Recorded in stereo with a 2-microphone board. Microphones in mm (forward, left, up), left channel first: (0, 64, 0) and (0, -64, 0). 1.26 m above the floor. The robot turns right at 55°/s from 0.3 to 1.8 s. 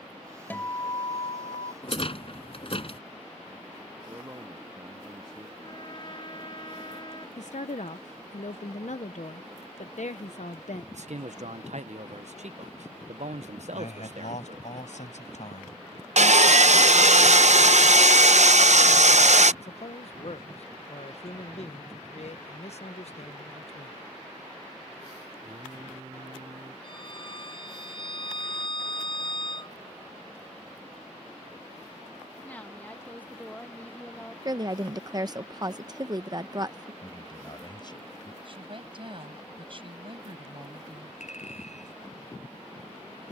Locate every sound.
0.5 s a guitar: 15° left; by 1.7 s 80° left
1.8 s a rattle: 45° left (ahead or behind)
4.1 s a man speaking: 25° right (ahead or behind)
5.6 s a trumpet: 40° left (ahead or behind)
7.4 s a woman speaking: 70° left (ahead or behind)
10.9 s a man speaking: 65° right (ahead or behind)
13.7 s a man speaking: 70° left (ahead or behind)
16.2 s sawing: 65° right (ahead or behind)
19.6 s a man speaking: 55° left (ahead or behind)
25.4 s singing: 35° right (ahead or behind)
26.8 s a violin: 40° left (ahead or behind)
32.4 s a woman speaking: 10° left (ahead or behind)
34.5 s a woman speaking: 30° right (ahead or behind)
37.0 s a man speaking: 35° left (ahead or behind)
38.5 s a woman speaking: 45° right (ahead or behind)
41.2 s a clink: 65° left (ahead or behind)